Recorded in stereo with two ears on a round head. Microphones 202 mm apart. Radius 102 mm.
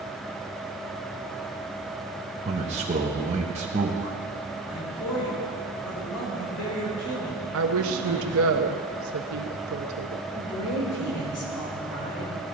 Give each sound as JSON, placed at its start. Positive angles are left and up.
{"t": 2.5, "sound": "a man speaking", "side_deg": -30, "distance_m": 1.4}
{"t": 4.7, "sound": "a man speaking", "side_deg": 75, "distance_m": 4.5}
{"t": 7.5, "sound": "a woman speaking", "side_deg": -65, "distance_m": 0.8}
{"t": 10.3, "sound": "a woman speaking", "side_deg": 75, "distance_m": 4.5}